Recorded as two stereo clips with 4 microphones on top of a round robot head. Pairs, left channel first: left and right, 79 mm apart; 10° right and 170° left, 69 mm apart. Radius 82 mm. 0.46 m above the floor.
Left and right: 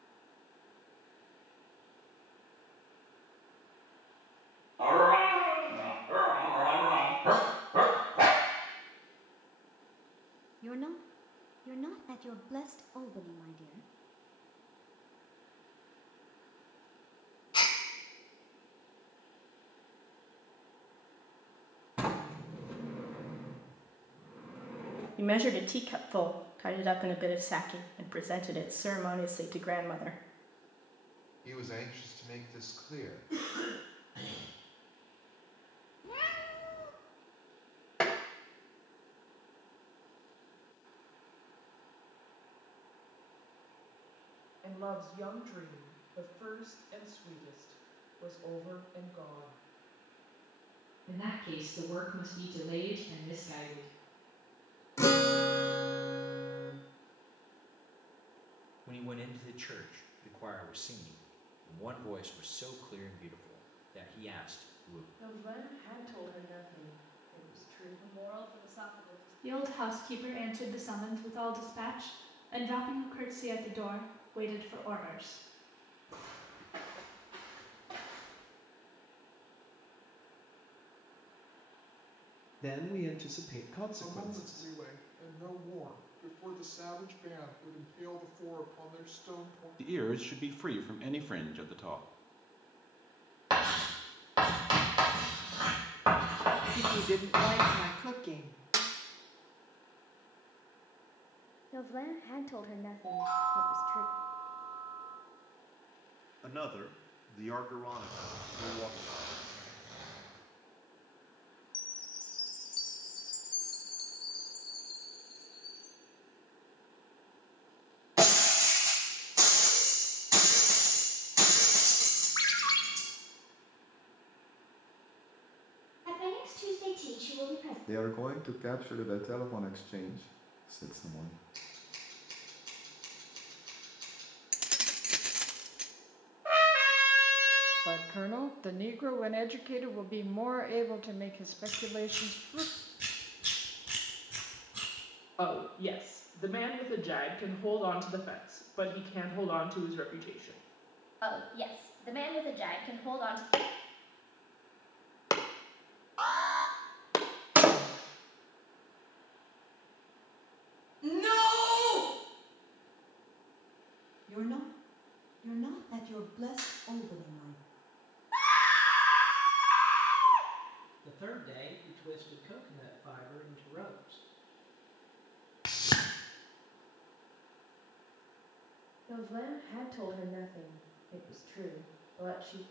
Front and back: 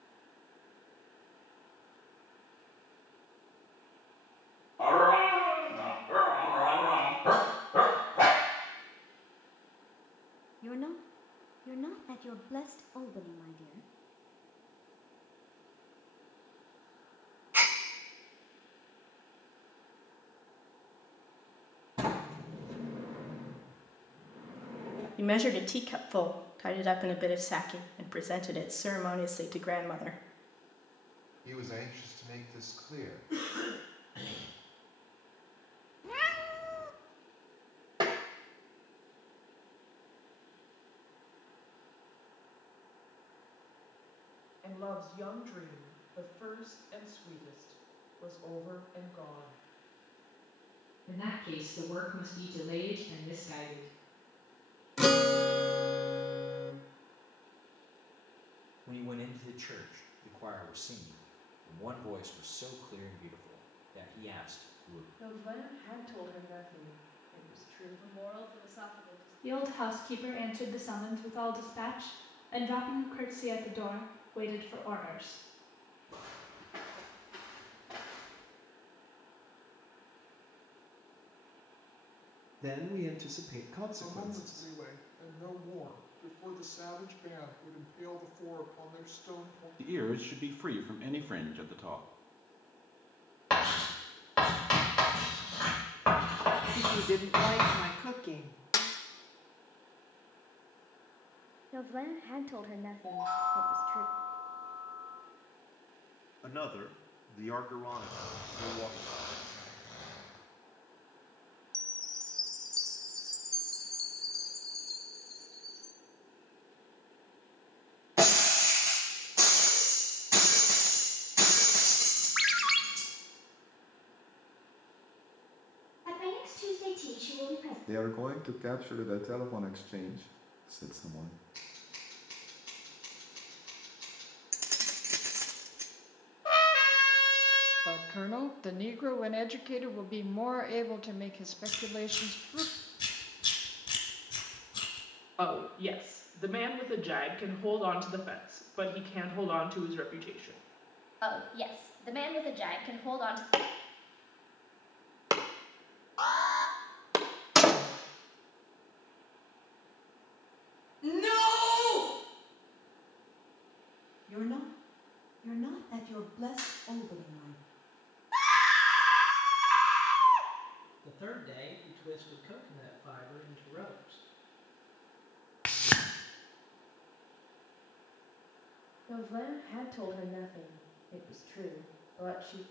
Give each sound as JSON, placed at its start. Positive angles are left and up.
{"t": 4.8, "sound": "a dog barking", "azimuth_deg": -80, "distance_m": 4.5}
{"t": 10.6, "sound": "a woman speaking", "azimuth_deg": -35, "distance_m": 0.7}
{"t": 17.5, "sound": "a gasp", "azimuth_deg": 110, "distance_m": 0.7}
{"t": 22.0, "sound": "a sliding door", "azimuth_deg": -165, "distance_m": 2.0}
{"t": 25.2, "sound": "a woman speaking", "azimuth_deg": -80, "distance_m": 1.0}
{"t": 31.4, "sound": "a man speaking", "azimuth_deg": 165, "distance_m": 2.0}
{"t": 33.3, "sound": "a cough", "azimuth_deg": -55, "distance_m": 5.0}
{"t": 36.0, "sound": "a cat meowing", "azimuth_deg": 75, "distance_m": 0.5}
{"t": 38.0, "sound": "tapping", "azimuth_deg": 170, "distance_m": 1.3}
{"t": 44.6, "sound": "a woman speaking", "azimuth_deg": -80, "distance_m": 2.5}
{"t": 51.1, "sound": "a woman speaking", "azimuth_deg": -45, "distance_m": 4.5}
{"t": 55.0, "sound": "a guitar", "azimuth_deg": 80, "distance_m": 1.2}
{"t": 58.9, "sound": "a man speaking", "azimuth_deg": -165, "distance_m": 1.6}
{"t": 65.2, "sound": "a woman speaking", "azimuth_deg": -110, "distance_m": 3.5}
{"t": 68.0, "sound": "a woman speaking", "azimuth_deg": -95, "distance_m": 3.0}
{"t": 69.4, "sound": "a woman speaking", "azimuth_deg": -65, "distance_m": 2.0}
{"t": 76.1, "sound": "footsteps", "azimuth_deg": -135, "distance_m": 2.0}
{"t": 82.6, "sound": "a man speaking", "azimuth_deg": 160, "distance_m": 1.0}
{"t": 84.0, "sound": "a woman speaking", "azimuth_deg": -30, "distance_m": 1.7}
{"t": 89.8, "sound": "a man speaking", "azimuth_deg": -160, "distance_m": 1.0}
{"t": 93.5, "sound": "writing", "azimuth_deg": -85, "distance_m": 3.0}
{"t": 96.8, "sound": "a woman speaking", "azimuth_deg": -30, "distance_m": 1.2}
{"t": 98.7, "sound": "a snare drum", "azimuth_deg": -45, "distance_m": 0.7}
{"t": 101.7, "sound": "a woman speaking", "azimuth_deg": 125, "distance_m": 0.9}
{"t": 103.0, "sound": "a chime", "azimuth_deg": -70, "distance_m": 4.5}
{"t": 106.4, "sound": "a man speaking", "azimuth_deg": -5, "distance_m": 0.9}
{"t": 107.9, "sound": "a zipper", "azimuth_deg": -55, "distance_m": 2.5}
{"t": 111.7, "sound": "a chime", "azimuth_deg": 75, "distance_m": 0.5}
{"t": 118.2, "sound": "breaking glass", "azimuth_deg": -135, "distance_m": 2.5}
{"t": 122.4, "sound": "a ringtone", "azimuth_deg": 85, "distance_m": 0.7}
{"t": 126.0, "sound": "a woman speaking", "azimuth_deg": -55, "distance_m": 4.5}
{"t": 127.9, "sound": "a man speaking", "azimuth_deg": 130, "distance_m": 0.9}
{"t": 131.5, "sound": "scissors", "azimuth_deg": -120, "distance_m": 2.0}
{"t": 134.5, "sound": "keys jangling", "azimuth_deg": -160, "distance_m": 0.5}
{"t": 136.4, "sound": "a trumpet", "azimuth_deg": -20, "distance_m": 0.8}
{"t": 137.8, "sound": "a woman speaking", "azimuth_deg": -75, "distance_m": 0.7}
{"t": 141.7, "sound": "chewing", "azimuth_deg": -20, "distance_m": 1.0}
{"t": 145.4, "sound": "a woman speaking", "azimuth_deg": 120, "distance_m": 1.5}
{"t": 151.2, "sound": "a woman speaking", "azimuth_deg": 50, "distance_m": 1.3}
{"t": 153.5, "sound": "chopping", "azimuth_deg": 135, "distance_m": 0.6}
{"t": 156.2, "sound": "an alarm", "azimuth_deg": -15, "distance_m": 0.9}
{"t": 157.6, "sound": "a door slam", "azimuth_deg": -105, "distance_m": 0.7}
{"t": 161.0, "sound": "a shout", "azimuth_deg": -85, "distance_m": 4.0}
{"t": 164.3, "sound": "a woman speaking", "azimuth_deg": -75, "distance_m": 2.5}
{"t": 166.6, "sound": "a pop", "azimuth_deg": -70, "distance_m": 5.0}
{"t": 168.3, "sound": "a scream", "azimuth_deg": 80, "distance_m": 1.0}
{"t": 171.0, "sound": "a man speaking", "azimuth_deg": -50, "distance_m": 4.0}
{"t": 175.7, "sound": "a whoosh", "azimuth_deg": 65, "distance_m": 0.6}
{"t": 179.1, "sound": "a woman speaking", "azimuth_deg": -55, "distance_m": 3.0}